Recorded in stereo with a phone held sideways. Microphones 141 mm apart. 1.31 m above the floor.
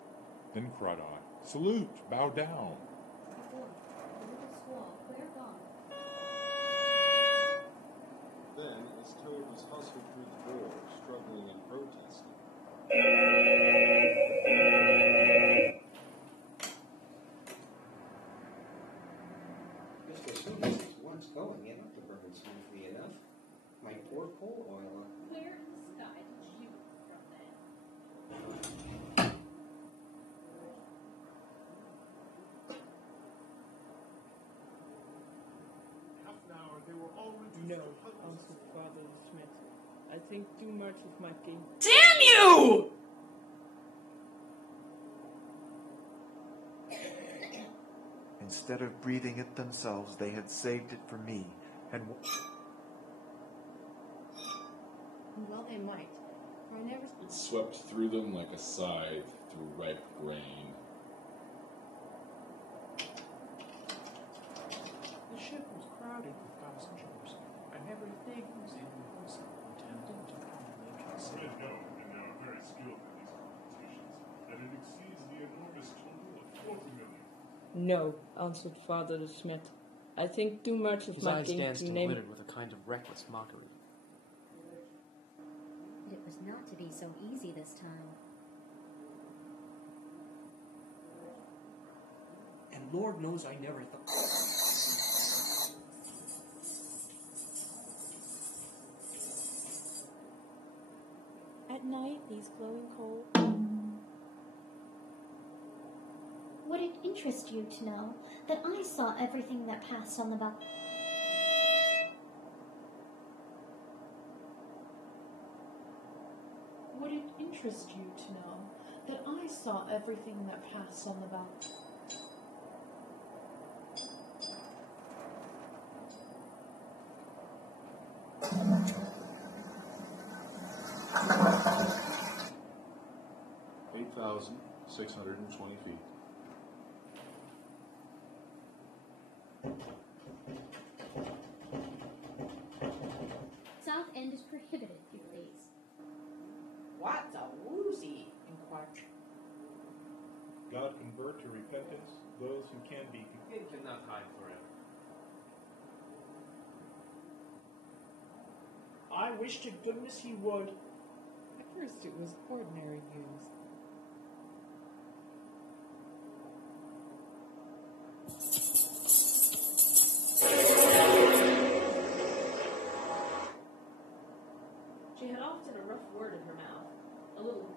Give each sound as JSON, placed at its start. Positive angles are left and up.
{"t": 0.5, "sound": "a man speaking", "side_deg": 75, "distance_m": 0.5}
{"t": 3.4, "sound": "a woman speaking", "side_deg": -20, "distance_m": 2.5}
{"t": 5.9, "sound": "a violin", "side_deg": 15, "distance_m": 0.6}
{"t": 8.5, "sound": "a man speaking", "side_deg": 30, "distance_m": 1.2}
{"t": 12.9, "sound": "an alarm", "side_deg": -15, "distance_m": 0.6}
{"t": 16.6, "sound": "a sliding door", "side_deg": 5, "distance_m": 4.0}
{"t": 20.1, "sound": "a man speaking", "side_deg": 65, "distance_m": 2.5}
{"t": 25.1, "sound": "a woman speaking", "side_deg": 65, "distance_m": 3.5}
{"t": 28.3, "sound": "a sliding door", "side_deg": 55, "distance_m": 1.8}
{"t": 32.7, "sound": "a snare drum", "side_deg": -20, "distance_m": 1.1}
{"t": 36.1, "sound": "a man speaking", "side_deg": -20, "distance_m": 3.0}
{"t": 37.5, "sound": "a woman speaking", "side_deg": -70, "distance_m": 0.8}
{"t": 41.8, "sound": "a shout", "side_deg": 5, "distance_m": 1.2}
{"t": 46.9, "sound": "a cough", "side_deg": 70, "distance_m": 1.4}
{"t": 48.4, "sound": "a man speaking", "side_deg": 15, "distance_m": 0.8}
{"t": 52.2, "sound": "a clink", "side_deg": -55, "distance_m": 1.0}
{"t": 55.4, "sound": "a woman speaking", "side_deg": 80, "distance_m": 1.2}
{"t": 57.2, "sound": "a man speaking", "side_deg": -50, "distance_m": 1.5}
{"t": 63.0, "sound": "typing on a keyboard", "side_deg": 65, "distance_m": 1.2}
{"t": 65.3, "sound": "a woman speaking", "side_deg": 5, "distance_m": 1.6}
{"t": 71.2, "sound": "a man speaking", "side_deg": 80, "distance_m": 3.0}
{"t": 77.7, "sound": "a woman speaking", "side_deg": 50, "distance_m": 0.8}
{"t": 81.2, "sound": "a man speaking", "side_deg": 35, "distance_m": 0.6}
{"t": 86.1, "sound": "a woman speaking", "side_deg": 75, "distance_m": 1.0}
{"t": 92.7, "sound": "a man speaking", "side_deg": 80, "distance_m": 1.3}
{"t": 94.1, "sound": "writing", "side_deg": 25, "distance_m": 0.7}
{"t": 95.8, "sound": "a bell", "side_deg": 65, "distance_m": 4.0}
{"t": 101.7, "sound": "a woman speaking", "side_deg": -55, "distance_m": 0.7}
{"t": 103.3, "sound": "a snare drum", "side_deg": -10, "distance_m": 0.9}
{"t": 106.7, "sound": "a woman speaking", "side_deg": 45, "distance_m": 1.5}
{"t": 110.6, "sound": "a violin", "side_deg": 55, "distance_m": 0.8}
{"t": 116.9, "sound": "a woman speaking", "side_deg": 55, "distance_m": 2.0}
{"t": 121.6, "sound": "tapping", "side_deg": 35, "distance_m": 4.0}
{"t": 128.4, "sound": "a toilet flushing", "side_deg": -25, "distance_m": 0.6}
{"t": 133.9, "sound": "a man speaking", "side_deg": -35, "distance_m": 1.2}
{"t": 139.6, "sound": "a rattle", "side_deg": 70, "distance_m": 3.5}
{"t": 143.8, "sound": "a woman speaking", "side_deg": 75, "distance_m": 0.7}
{"t": 147.0, "sound": "a woman speaking", "side_deg": -55, "distance_m": 2.5}
{"t": 148.9, "sound": "a finger snap", "side_deg": 75, "distance_m": 4.0}
{"t": 150.7, "sound": "a man speaking", "side_deg": 65, "distance_m": 1.5}
{"t": 153.5, "sound": "a man speaking", "side_deg": 15, "distance_m": 2.5}
{"t": 159.1, "sound": "a woman speaking", "side_deg": 60, "distance_m": 2.0}
{"t": 161.6, "sound": "a woman speaking", "side_deg": -65, "distance_m": 0.8}
{"t": 168.3, "sound": "a bell", "side_deg": 40, "distance_m": 0.6}
{"t": 170.4, "sound": "a whoosh", "side_deg": -70, "distance_m": 3.5}
{"t": 175.2, "sound": "a woman speaking", "side_deg": 55, "distance_m": 3.0}